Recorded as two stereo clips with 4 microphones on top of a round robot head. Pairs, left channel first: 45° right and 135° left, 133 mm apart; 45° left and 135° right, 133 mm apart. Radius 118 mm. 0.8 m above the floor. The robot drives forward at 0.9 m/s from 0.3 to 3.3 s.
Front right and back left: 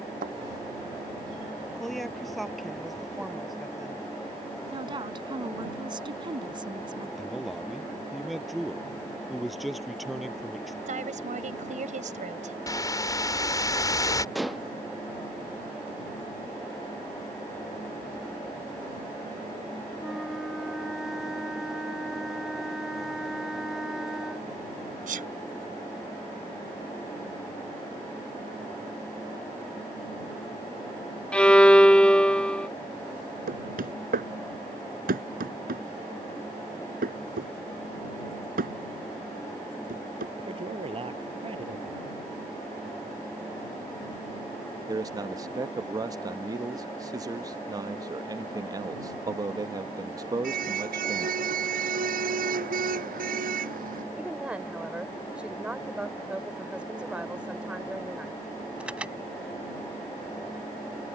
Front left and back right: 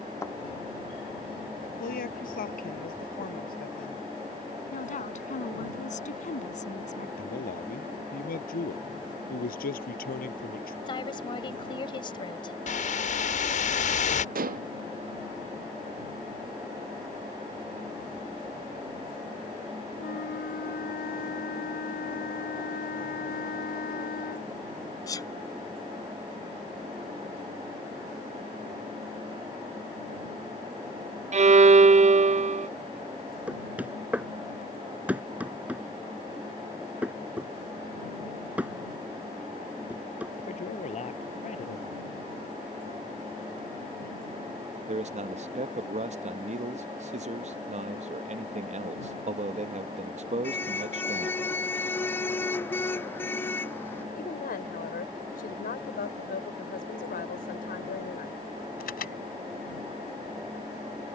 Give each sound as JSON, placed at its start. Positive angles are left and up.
{"t": 0.2, "sound": "a thud", "azimuth_deg": 115}
{"t": 1.8, "sound": "a woman speaking", "azimuth_deg": 45}
{"t": 4.7, "sound": "a woman speaking", "azimuth_deg": 75}
{"t": 7.2, "sound": "a man speaking", "azimuth_deg": 45}
{"t": 10.9, "sound": "a woman speaking", "azimuth_deg": 100}
{"t": 12.7, "sound": "a whoosh", "azimuth_deg": 20}
{"t": 14.3, "sound": "dishes clattering", "azimuth_deg": -135}
{"t": 20.0, "sound": "a flute", "azimuth_deg": 45}
{"t": 25.1, "sound": "a sneeze", "azimuth_deg": 110}
{"t": 31.3, "sound": "a violin", "azimuth_deg": -125}
{"t": 33.5, "sound": "knocking", "azimuth_deg": 145}
{"t": 40.4, "sound": "a man speaking", "azimuth_deg": 85}
{"t": 44.9, "sound": "a man speaking", "azimuth_deg": -165}
{"t": 50.4, "sound": "a car horn", "azimuth_deg": 120}
{"t": 54.1, "sound": "a woman speaking", "azimuth_deg": 50}
{"t": 58.8, "sound": "an alarm", "azimuth_deg": 55}